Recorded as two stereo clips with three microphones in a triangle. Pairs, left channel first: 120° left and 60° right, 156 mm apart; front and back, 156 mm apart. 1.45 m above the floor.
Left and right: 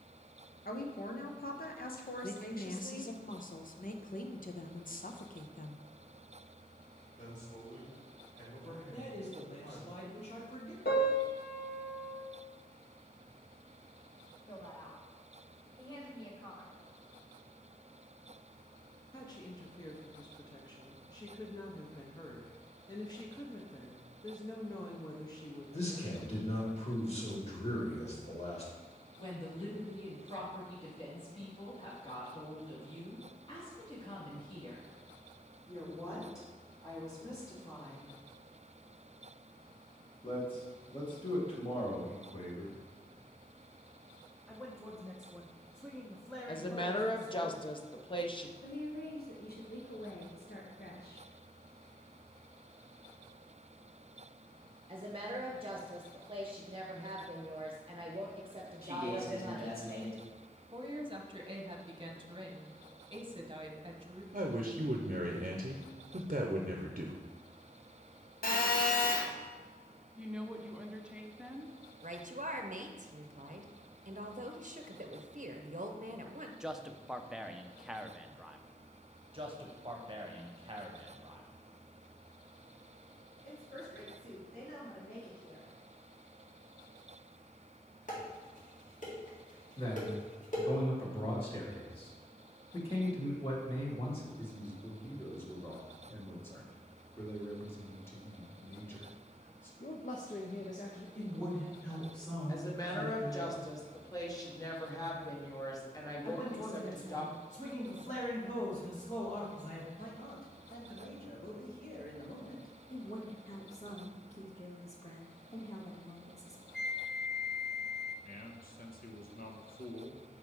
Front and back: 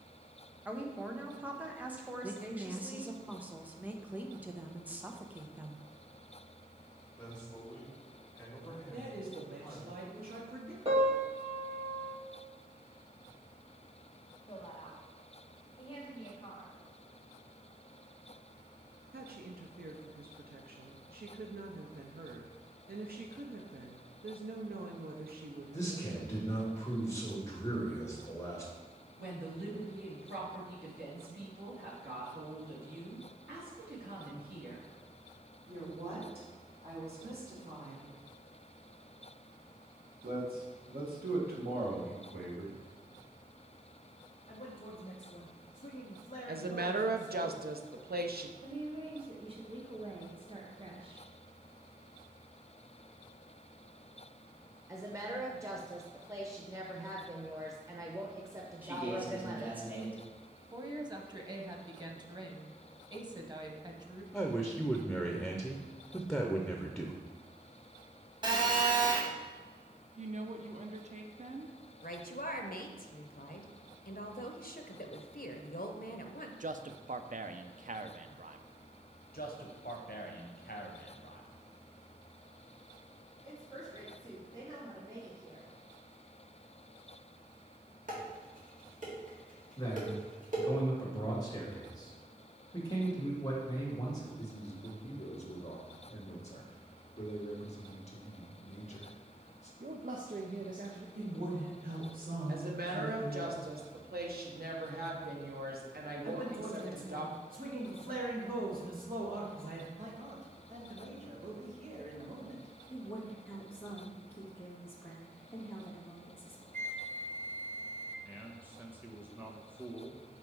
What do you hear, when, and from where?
0.7 s a woman speaking: 100° left, 0.9 m
2.2 s a woman speaking: 100° left, 0.7 m
7.2 s a man speaking: 80° left, 2.5 m
8.9 s a man speaking: 165° left, 2.0 m
10.8 s a piano: 125° left, 1.6 m
14.5 s a woman speaking: 55° left, 1.8 m
19.1 s a woman speaking: straight behind, 0.6 m
25.7 s a man speaking: 70° left, 2.0 m
29.2 s a woman speaking: 175° left, 2.5 m
35.7 s a woman speaking: 175° right, 2.5 m
40.2 s a man speaking: 175° left, 1.9 m
44.5 s a man speaking: 30° left, 0.9 m
46.5 s a woman speaking: 175° left, 0.6 m
48.6 s a woman speaking: 125° left, 0.9 m
54.9 s a woman speaking: 110° right, 0.7 m
58.8 s a man speaking: 100° left, 1.9 m
60.7 s a woman speaking: 115° right, 1.0 m
64.3 s a man speaking: 85° right, 0.6 m
68.4 s a phone buzzing: 120° left, 1.1 m
70.2 s a woman speaking: 145° right, 0.7 m
72.0 s a woman speaking: 25° right, 0.7 m
76.6 s a man speaking: 145° right, 0.5 m
79.3 s a man speaking: 5° right, 1.1 m
83.4 s a woman speaking: 115° left, 3 m
88.1 s dishes clattering: 150° left, 1.9 m
89.8 s a man speaking: 65° left, 2.0 m
94.4 s a man speaking: 45° left, 1.5 m
99.8 s a man speaking: 155° left, 0.6 m
101.2 s a woman speaking: 155° right, 1.8 m
102.5 s a woman speaking: 175° right, 1.2 m
106.2 s a man speaking: 155° left, 2 m
110.0 s a man speaking: 140° left, 1.4 m
112.9 s a woman speaking: 75° left, 1.6 m
116.7 s a flute: 150° right, 0.6 m
118.2 s a man speaking: 105° left, 0.9 m